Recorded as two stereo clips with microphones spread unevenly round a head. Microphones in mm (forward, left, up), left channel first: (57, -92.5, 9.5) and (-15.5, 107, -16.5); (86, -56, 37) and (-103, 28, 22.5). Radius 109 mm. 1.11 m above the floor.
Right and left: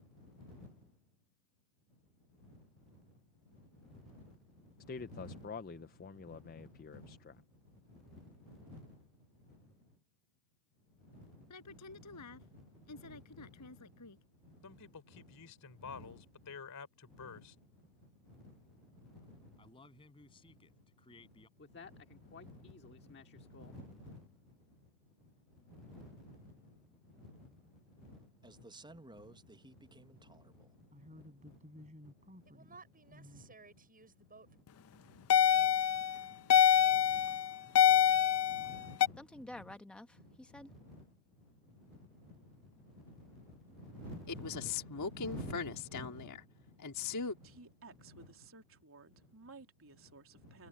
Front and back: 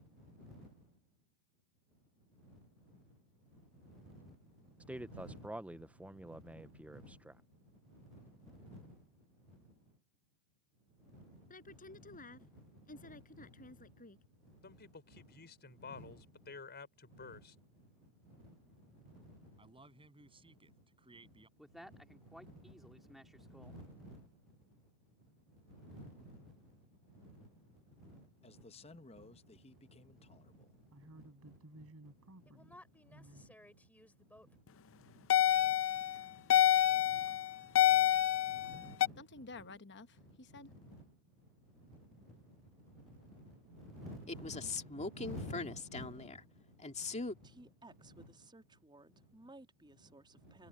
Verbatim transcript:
Stated thus broadly, the formula may appear abstract. But I pretended to laugh and said I could not translate Greek. Some people keep yeast in bottles, but they are apt to burst. I love him who seeketh to create beyond. With that, I can quite easily smash your skull. As the sun rose, the heat became intolerable. I heard of the division of property. It will not be necessary to use the boat. Something there, right enough, he said. It was a smoking furnace down there, and soon T X with a search warrant might be a source of panic.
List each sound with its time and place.
4.8 s a man speaking: 120° right
11.5 s a woman speaking: 75° right
14.6 s a man speaking: 65° right
19.6 s a man speaking: 140° right
21.6 s a man speaking: 115° right
28.4 s a man speaking: 40° left
30.9 s a woman speaking: 170° left
32.5 s a woman speaking: 60° left
34.7 s a bell: 50° right
39.2 s a woman speaking: 15° left
44.3 s a woman speaking: 85° right
47.4 s a woman speaking: 85° left